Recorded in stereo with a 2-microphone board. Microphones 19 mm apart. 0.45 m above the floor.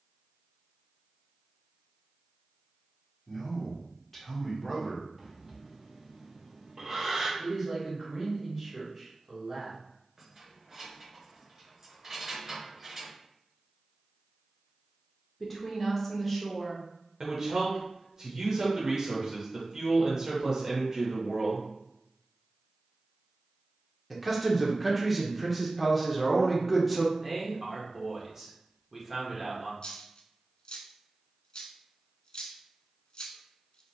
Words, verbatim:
No, tell me, brother. It is like a grin in church, a laugh. Between us and the shore. Which help to use up the resources, the fuel and surplus energy of the world. The customs of countries and princes' palaces are only good so They are boys. We found it out long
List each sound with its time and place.
3.3 s a man speaking: 10° left (ahead or behind), 1.0 m
5.2 s breathing: 35° right (ahead or behind), 1.6 m
7.4 s a man speaking: 20° right (ahead or behind), 1.8 m
10.2 s keys jangling: 30° right (ahead or behind), 1.6 m
15.4 s a woman speaking: 5° left (ahead or behind), 0.8 m
17.2 s a man speaking: 35° right (ahead or behind), 1.1 m
24.1 s a man speaking: 5° right (ahead or behind), 0.7 m
27.1 s a man speaking: 20° right (ahead or behind), 0.9 m
29.8 s a dropped coin: 65° left (ahead or behind), 0.6 m